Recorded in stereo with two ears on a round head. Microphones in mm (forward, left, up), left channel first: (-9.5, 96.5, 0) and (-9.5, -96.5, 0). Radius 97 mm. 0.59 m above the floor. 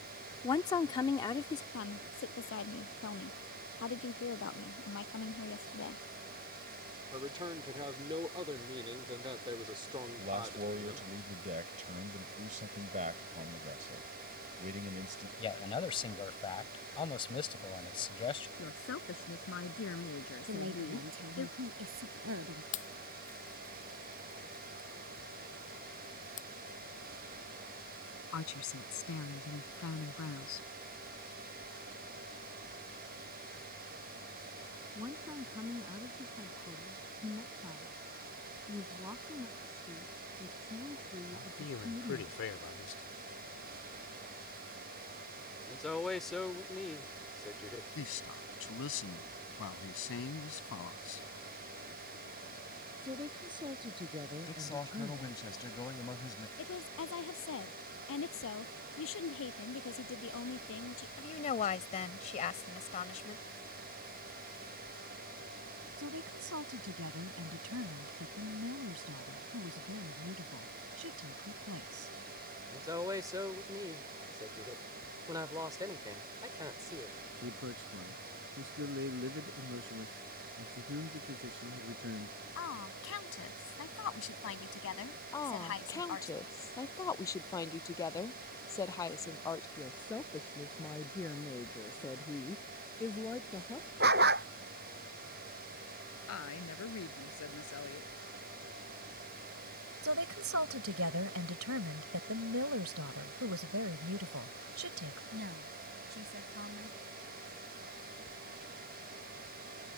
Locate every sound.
0.4 s a woman speaking: 20° left (ahead or behind)
1.7 s a woman speaking: 60° left (ahead or behind)
7.1 s a man speaking: 20° right (ahead or behind)
10.2 s a man speaking: 35° right (ahead or behind)
15.4 s a man speaking: 25° left (ahead or behind)
18.6 s a woman speaking: 60° left (ahead or behind)
20.5 s a woman speaking: 70° right (ahead or behind)
22.7 s a pop: 35° left (ahead or behind)
28.3 s a woman speaking: 70° left (ahead or behind)
35.0 s a woman speaking: 15° right (ahead or behind)
41.3 s a man speaking: 65° left (ahead or behind)
45.7 s a woman speaking: centre (ahead or behind)
48.0 s a man speaking: 70° left (ahead or behind)
53.0 s a woman speaking: 20° right (ahead or behind)
54.5 s a man speaking: 20° left (ahead or behind)
56.6 s a woman speaking: 70° left (ahead or behind)
61.2 s a woman speaking: 35° left (ahead or behind)
66.0 s a woman speaking: 70° right (ahead or behind)
72.7 s a woman speaking: 15° right (ahead or behind)
77.4 s a man speaking: 60° right (ahead or behind)
82.5 s a woman speaking: 75° left (ahead or behind)
85.3 s a woman speaking: 15° left (ahead or behind)
89.8 s a woman speaking: 10° left (ahead or behind)
94.0 s a dog barking: 50° right (ahead or behind)
96.3 s a woman speaking: 85° left
100.0 s a woman speaking: 75° right (ahead or behind)
105.3 s a woman speaking: 50° right (ahead or behind)